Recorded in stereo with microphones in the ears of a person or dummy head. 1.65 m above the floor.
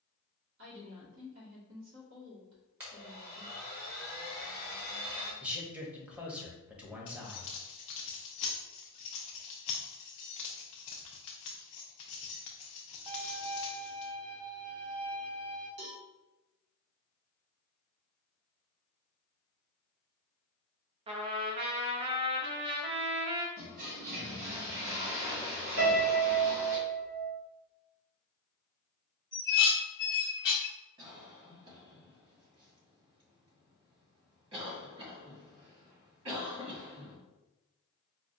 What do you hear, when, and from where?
0.6 s a woman speaking: 75° right (ahead or behind), 1.7 m
2.8 s a blender: 15° right (ahead or behind), 1.2 m
5.4 s a man speaking: 10° right (ahead or behind), 0.8 m
7.1 s keys jangling: 25° left (ahead or behind), 0.5 m
13.1 s a violin: 30° right (ahead or behind), 0.6 m
15.8 s a cowbell: 70° right (ahead or behind), 1.3 m
21.1 s a trumpet: 35° right (ahead or behind), 0.6 m
23.6 s a toilet flushing: 50° right (ahead or behind), 1.7 m
25.8 s a piano: 50° right (ahead or behind), 1.4 m
29.3 s dishes clattering: 20° left (ahead or behind), 0.6 m
31.0 s a cough: 30° right (ahead or behind), 1.4 m